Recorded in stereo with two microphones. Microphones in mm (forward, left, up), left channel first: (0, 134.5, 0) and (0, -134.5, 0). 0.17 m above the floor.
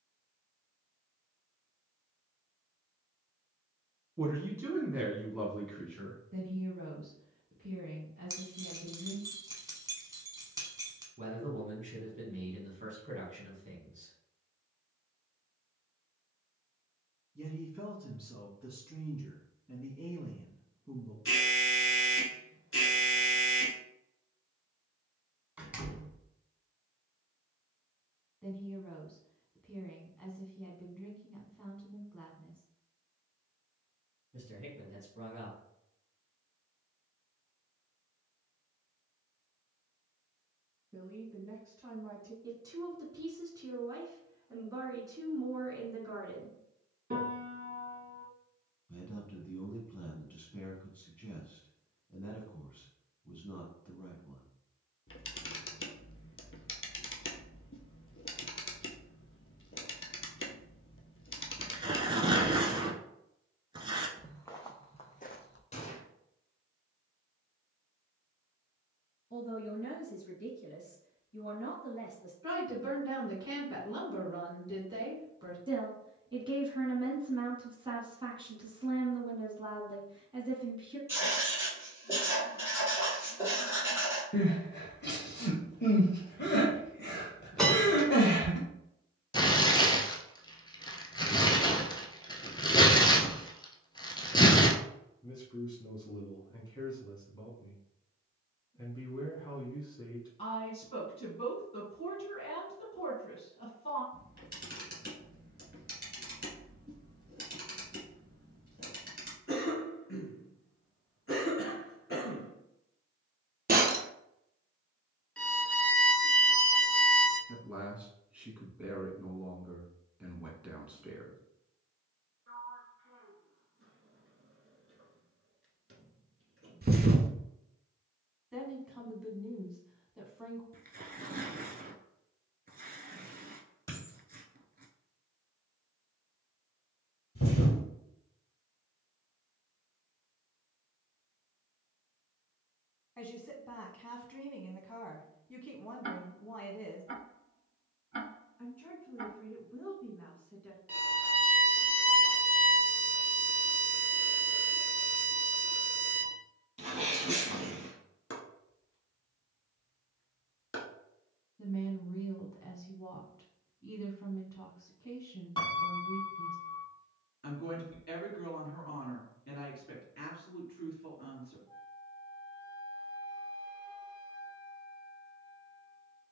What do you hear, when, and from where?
4.2 s a man speaking: 15° right (ahead or behind), 1.1 m; by 6.2 s 5° left (ahead or behind), 1.3 m
6.3 s a woman speaking: 30° right (ahead or behind), 1.2 m
8.3 s keys jangling: 15° right (ahead or behind), 0.8 m
11.2 s a man speaking: 30° right (ahead or behind), 1.3 m
17.4 s a man speaking: 5° right (ahead or behind), 1.4 m
21.2 s an alarm: 50° left (ahead or behind), 1.2 m
25.6 s a door slam: 5° right (ahead or behind), 1.1 m
28.4 s a woman speaking: 5° left (ahead or behind), 1.0 m
34.3 s a man speaking: 25° right (ahead or behind), 1.9 m
40.9 s a woman speaking: 15° right (ahead or behind), 1.5 m
42.4 s a woman speaking: 15° right (ahead or behind), 1.6 m
47.1 s a piano: 35° right (ahead or behind), 1.6 m
48.9 s a man speaking: 5° left (ahead or behind), 1.4 m
55.1 s a camera shutter: 50° left (ahead or behind), 0.7 m
61.6 s tearing paper: 20° right (ahead or behind), 0.6 m
64.2 s footsteps: 10° left (ahead or behind), 1.1 m; by 65.6 s 50° left (ahead or behind), 0.5 m
65.7 s a gunshot: 25° left (ahead or behind), 0.7 m
69.3 s a man speaking: 40° left (ahead or behind), 1.3 m
72.4 s a woman speaking: 15° right (ahead or behind), 2 m
75.7 s a woman speaking: 20° right (ahead or behind), 1.4 m
81.1 s writing: 10° right (ahead or behind), 1.9 m
84.3 s crying: 40° left (ahead or behind), 1.9 m
87.6 s a bell: centre (ahead or behind), 2 m
89.3 s tearing paper: 15° left (ahead or behind), 0.6 m
95.2 s a man speaking: 15° left (ahead or behind), 1.4 m
100.4 s a woman speaking: 20° left (ahead or behind), 1.5 m
104.1 s a camera shutter: 35° right (ahead or behind), 1.8 m
109.5 s a cough: 45° left (ahead or behind), 2.0 m
113.7 s breaking glass: 35° right (ahead or behind), 0.6 m
115.4 s a violin: 5° left (ahead or behind), 0.8 m
117.5 s a man speaking: 5° right (ahead or behind), 1.4 m
122.5 s a sliding door: 50° right (ahead or behind), 1.0 m
126.8 s a thud: 35° right (ahead or behind), 0.5 m
128.5 s a woman speaking: 5° right (ahead or behind), 1.1 m
130.7 s tearing paper: 35° right (ahead or behind), 0.7 m
133.9 s a dropped coin: 10° left (ahead or behind), 2.0 m
137.3 s a thud: 60° left (ahead or behind), 2 m
143.2 s a woman speaking: 5° left (ahead or behind), 1.0 m
146.0 s ticking: 50° right (ahead or behind), 0.5 m
148.6 s a woman speaking: 5° left (ahead or behind), 1.6 m
150.9 s a violin: 5° right (ahead or behind), 0.9 m
156.8 s a sneeze: 25° right (ahead or behind), 1.4 m
158.3 s chopping: 60° left (ahead or behind), 1.2 m
161.6 s a woman speaking: 10° left (ahead or behind), 1.0 m
165.6 s a piano: 20° left (ahead or behind), 1.0 m
167.4 s a woman speaking: 35° left (ahead or behind), 2.0 m
171.7 s a flute: 10° right (ahead or behind), 2 m